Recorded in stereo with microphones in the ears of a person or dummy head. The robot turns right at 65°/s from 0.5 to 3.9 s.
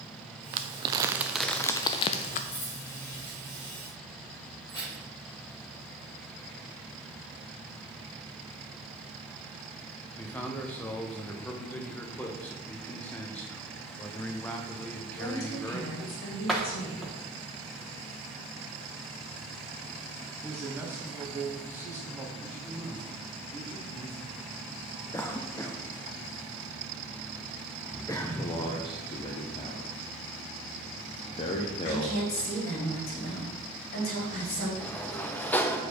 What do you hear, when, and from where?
0.5 s crumpling: 40° right (ahead or behind), 0.5 m; by 2.4 s 50° left (ahead or behind), 0.5 m
2.5 s a dropped coin: 35° left (ahead or behind), 2 m; by 2.9 s 45° left (ahead or behind), 2 m
4.7 s keys jangling: 15° left (ahead or behind), 4 m
10.2 s a man speaking: 5° left (ahead or behind), 1.1 m
15.2 s a woman speaking: 75° left (ahead or behind), 1.8 m
16.5 s a door slam: centre (ahead or behind), 1.2 m
20.4 s a man speaking: 15° right (ahead or behind), 1.0 m
22.4 s a man speaking: centre (ahead or behind), 3.5 m
25.1 s a cough: 10° left (ahead or behind), 0.5 m
28.4 s a man speaking: 25° left (ahead or behind), 0.7 m
31.8 s a woman speaking: 45° left (ahead or behind), 2.5 m
34.8 s a sliding door: 5° left (ahead or behind), 0.6 m